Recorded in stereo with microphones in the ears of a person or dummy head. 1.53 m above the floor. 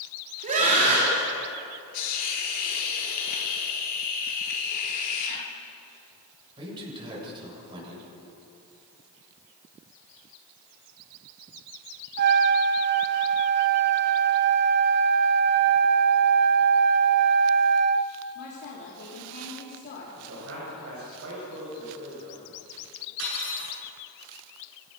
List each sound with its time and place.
0.4 s a scream: 40° right (ahead or behind), 4 m
1.9 s a hiss: 50° left (ahead or behind), 3.5 m
6.6 s a man speaking: 25° right (ahead or behind), 8 m
12.2 s a trumpet: 55° right (ahead or behind), 0.8 m
18.4 s a woman speaking: 55° left (ahead or behind), 3.5 m
20.2 s a man speaking: 75° right (ahead or behind), 8.5 m
23.2 s cutlery clinking: 80° right, 10 m